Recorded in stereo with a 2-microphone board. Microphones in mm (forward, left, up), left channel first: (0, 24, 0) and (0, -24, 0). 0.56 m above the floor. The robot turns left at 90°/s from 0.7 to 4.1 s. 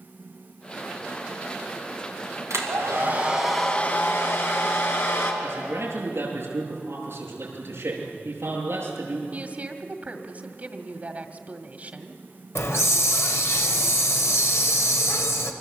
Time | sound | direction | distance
2.5 | a hair dryer | 90° right | 4 m
5.4 | a man speaking | 50° right (ahead or behind) | 8.5 m
9.3 | a woman speaking | 35° right (ahead or behind) | 1.8 m
12.6 | a hiss | 75° left (ahead or behind) | 1.8 m